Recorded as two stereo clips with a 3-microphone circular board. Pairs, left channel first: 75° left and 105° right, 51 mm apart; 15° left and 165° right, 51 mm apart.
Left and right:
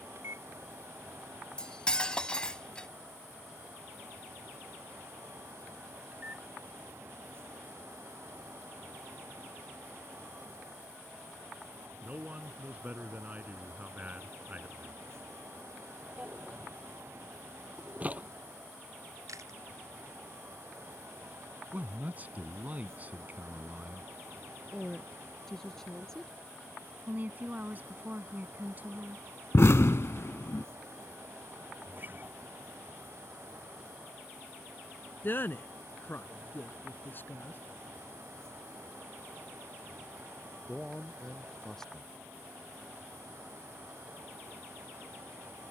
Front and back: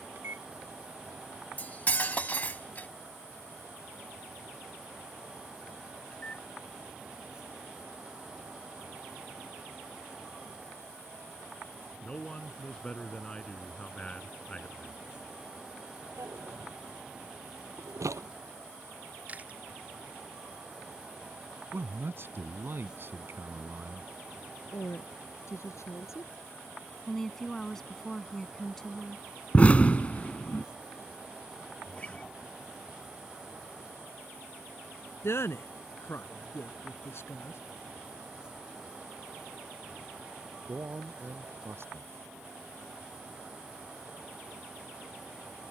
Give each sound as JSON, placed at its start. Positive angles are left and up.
{"t": 0.1, "sound": "a microwave", "azimuth_deg": -130}
{"t": 1.6, "sound": "cutlery clinking", "azimuth_deg": 20}
{"t": 6.1, "sound": "a microwave", "azimuth_deg": -50}
{"t": 12.0, "sound": "a man speaking", "azimuth_deg": -50}
{"t": 16.2, "sound": "a drawer", "azimuth_deg": -165}
{"t": 19.3, "sound": "chewing", "azimuth_deg": -105}
{"t": 21.7, "sound": "a man speaking", "azimuth_deg": -150}
{"t": 24.7, "sound": "a woman speaking", "azimuth_deg": -5}
{"t": 27.1, "sound": "a woman speaking", "azimuth_deg": -65}
{"t": 29.5, "sound": "an explosion", "azimuth_deg": 75}
{"t": 31.9, "sound": "a guitar", "azimuth_deg": -55}
{"t": 35.2, "sound": "a woman speaking", "azimuth_deg": 35}
{"t": 40.7, "sound": "a man speaking", "azimuth_deg": 155}